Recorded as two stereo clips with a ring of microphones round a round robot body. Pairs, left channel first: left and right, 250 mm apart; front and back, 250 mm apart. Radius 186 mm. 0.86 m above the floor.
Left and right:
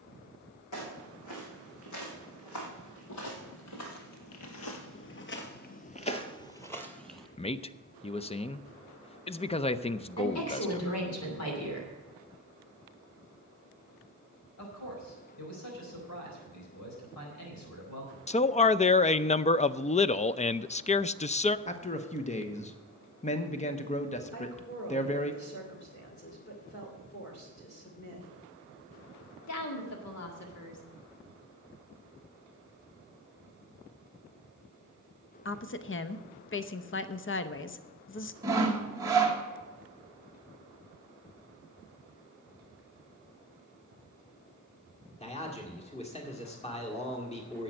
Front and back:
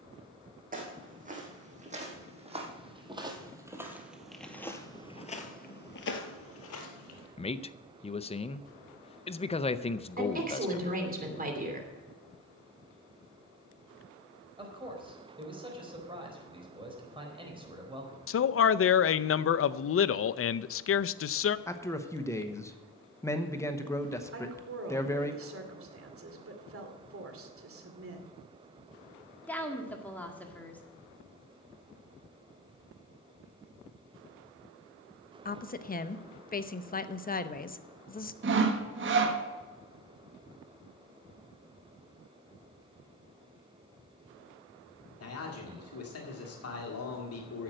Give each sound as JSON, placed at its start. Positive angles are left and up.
{"t": 0.7, "sound": "footsteps", "azimuth_deg": 125, "distance_m": 4.0}
{"t": 7.4, "sound": "a man speaking", "azimuth_deg": 45, "distance_m": 0.6}
{"t": 10.2, "sound": "a woman speaking", "azimuth_deg": 125, "distance_m": 3.0}
{"t": 14.6, "sound": "a man speaking", "azimuth_deg": 110, "distance_m": 4.0}
{"t": 18.3, "sound": "a man speaking", "azimuth_deg": 25, "distance_m": 0.5}
{"t": 21.7, "sound": "a man speaking", "azimuth_deg": 70, "distance_m": 1.0}
{"t": 24.3, "sound": "a woman speaking", "azimuth_deg": 145, "distance_m": 2.5}
{"t": 29.5, "sound": "a woman speaking", "azimuth_deg": 85, "distance_m": 1.9}
{"t": 35.5, "sound": "a woman speaking", "azimuth_deg": 55, "distance_m": 0.8}
{"t": 38.4, "sound": "sawing", "azimuth_deg": -165, "distance_m": 1.1}
{"t": 45.2, "sound": "a man speaking", "azimuth_deg": 25, "distance_m": 2.0}